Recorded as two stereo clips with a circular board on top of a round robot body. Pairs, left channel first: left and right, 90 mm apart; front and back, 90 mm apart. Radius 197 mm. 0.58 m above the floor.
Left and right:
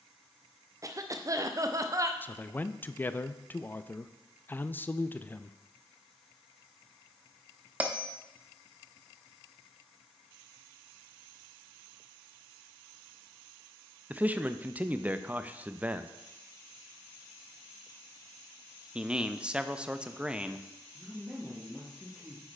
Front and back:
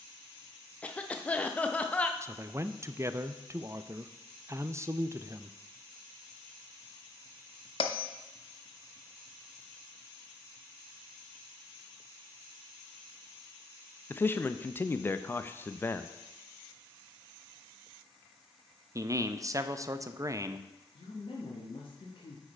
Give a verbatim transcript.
So they went together to Arthur and saluted him. The fishermen continued their cautious advance. He named several sorts of grain.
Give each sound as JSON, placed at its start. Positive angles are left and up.
{"t": 0.8, "sound": "a cough", "azimuth_deg": -65, "distance_m": 0.7}
{"t": 2.2, "sound": "a man speaking", "azimuth_deg": 145, "distance_m": 0.6}
{"t": 7.8, "sound": "a bell", "azimuth_deg": -15, "distance_m": 0.7}
{"t": 14.1, "sound": "a man speaking", "azimuth_deg": -35, "distance_m": 0.6}
{"t": 18.9, "sound": "a man speaking", "azimuth_deg": -160, "distance_m": 0.7}
{"t": 20.9, "sound": "a woman speaking", "azimuth_deg": -10, "distance_m": 1.3}